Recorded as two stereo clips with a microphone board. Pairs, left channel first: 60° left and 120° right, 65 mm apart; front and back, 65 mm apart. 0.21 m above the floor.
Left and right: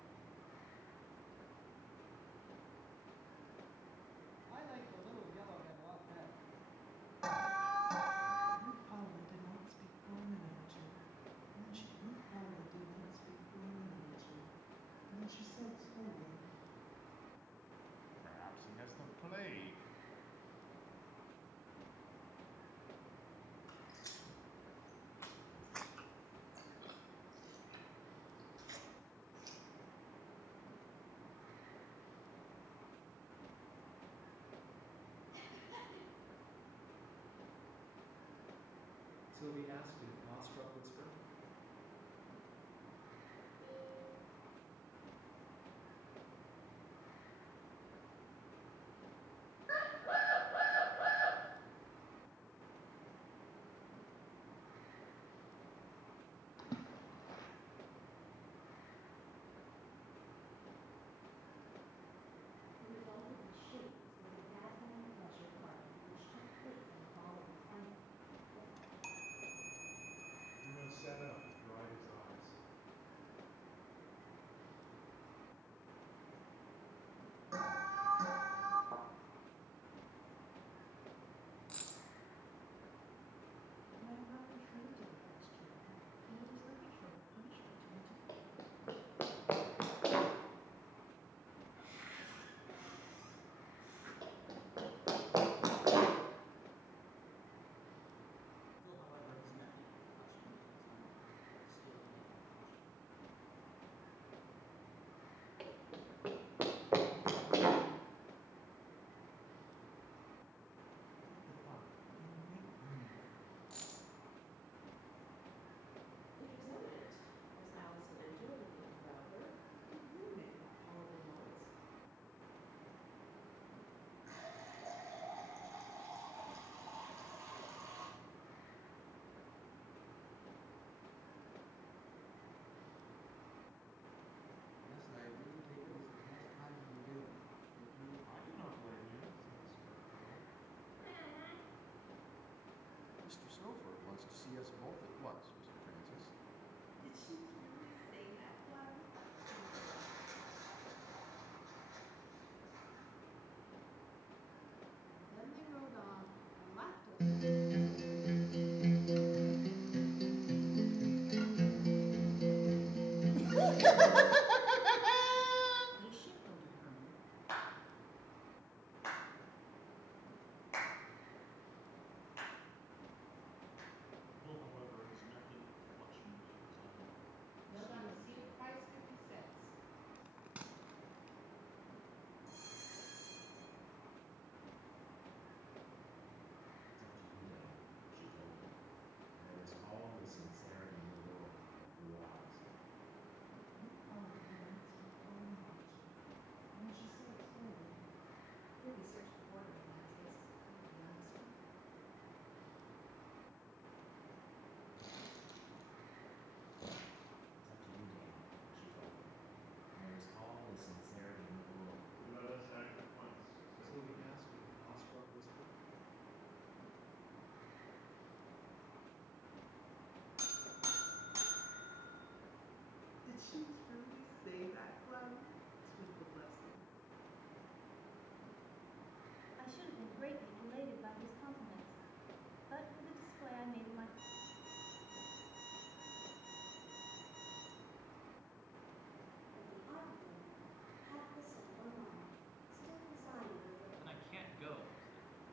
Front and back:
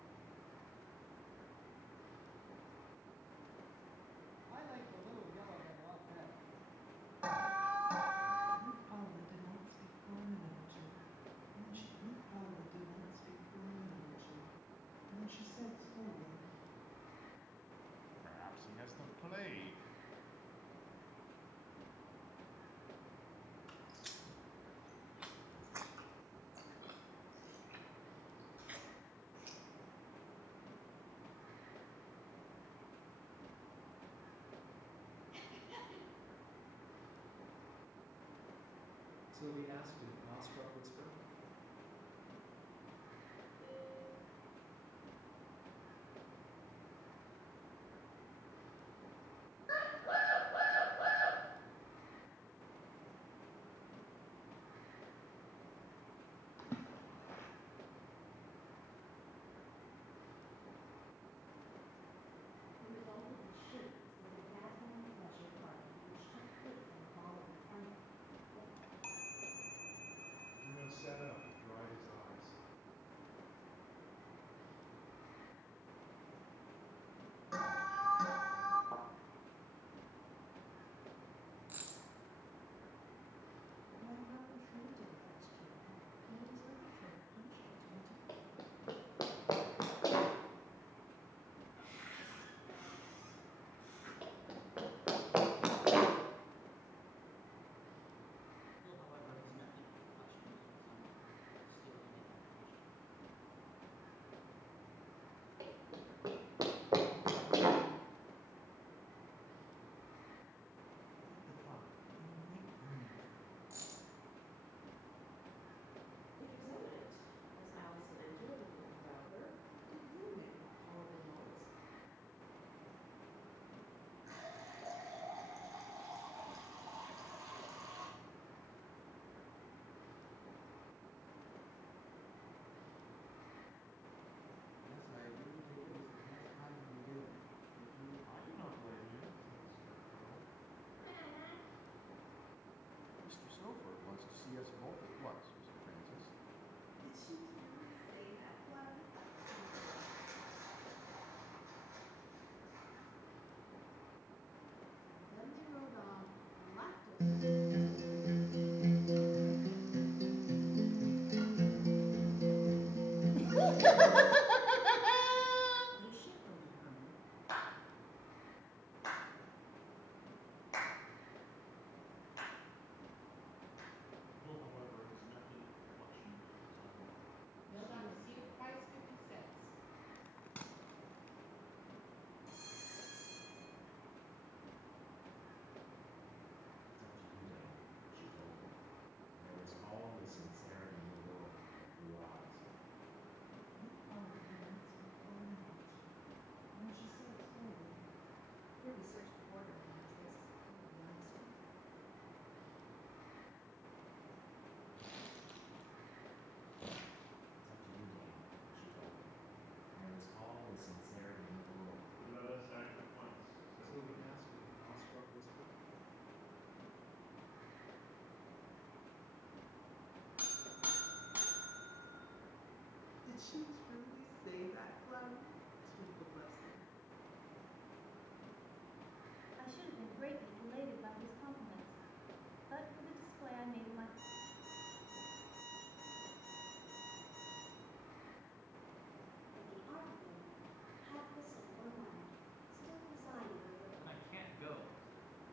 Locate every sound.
4.5 s a woman speaking: 170° right, 1.2 m
7.2 s an alarm: 170° left, 0.8 m
8.6 s a woman speaking: 175° left, 1.6 m
11.9 s a woman speaking: 50° left, 4.5 m
18.2 s a man speaking: 40° left, 1.0 m
23.7 s footsteps: 85° left, 2.5 m; by 29.6 s 115° right, 4 m
28.7 s tearing paper: 115° right, 1.0 m
35.3 s breathing: 100° right, 3.5 m
39.3 s a man speaking: 170° right, 2.5 m
43.6 s a piano: 125° right, 3.5 m
49.7 s a scream: straight ahead, 3 m
56.6 s a splash: 45° left, 1.2 m
62.8 s a woman speaking: 50° right, 3.5 m
68.8 s a chime: 30° right, 0.7 m
70.6 s a man speaking: 15° left, 5 m
77.5 s an alarm: 90° right, 1.6 m
78.9 s a thud: 75° right, 3 m
81.7 s a dropped coin: 130° left, 1.1 m
84.0 s a woman speaking: 175° left, 2.5 m
88.3 s running footsteps: 30° left, 2.0 m; by 90.3 s 20° right, 3 m
91.8 s a cupboard door: 60° right, 3.5 m
94.2 s running footsteps: 110° right, 4 m; by 96.1 s 100° right, 3 m
98.8 s a man speaking: 55° left, 2.5 m
105.6 s running footsteps: 155° left, 3 m; by 107.8 s 155° right, 3 m
111.3 s a man speaking: 55° left, 1.5 m
113.7 s a dropped coin: 140° left, 2.5 m
116.4 s a woman speaking: 30° left, 6.5 m
119.9 s a woman speaking: 175° right, 3.5 m
124.3 s a running tap: 160° right, 2.5 m
134.8 s a man speaking: 20° right, 1.9 m
138.3 s a man speaking: 25° right, 1.4 m
141.0 s a squeak: 5° left, 1.7 m
143.2 s a man speaking: 20° right, 1.1 m
147.0 s a woman speaking: 165° left, 5 m
149.1 s crushing: 135° right, 4 m
155.1 s a woman speaking: 10° right, 2 m
157.2 s a guitar: 145° left, 0.7 m
163.3 s laughter: 10° right, 1.0 m
166.0 s a woman speaking: 45° right, 2 m
167.5 s a clap: 10° left, 5.5 m
174.4 s a man speaking: 40° right, 1.9 m
177.7 s a woman speaking: 65° right, 4 m
180.2 s a bell: 60° right, 0.8 m
182.5 s a bell: 15° left, 5.5 m
187.0 s a man speaking: 140° right, 3.5 m
193.7 s a woman speaking: 35° left, 6 m
198.8 s a woman speaking: straight ahead, 4.5 m
205.0 s crumpling: 70° left, 1.7 m
207.6 s a man speaking: 45° right, 4 m
212.2 s a man speaking: 50° left, 3.5 m
213.8 s a man speaking: 40° right, 3.5 m
220.4 s a buzzer: 130° right, 2.0 m
223.3 s a woman speaking: 15° left, 2 m
229.6 s a woman speaking: 155° right, 1.2 m
234.2 s an alarm clock: 5° right, 6 m
239.6 s a woman speaking: 80° right, 5 m
244.0 s a man speaking: 35° right, 1.7 m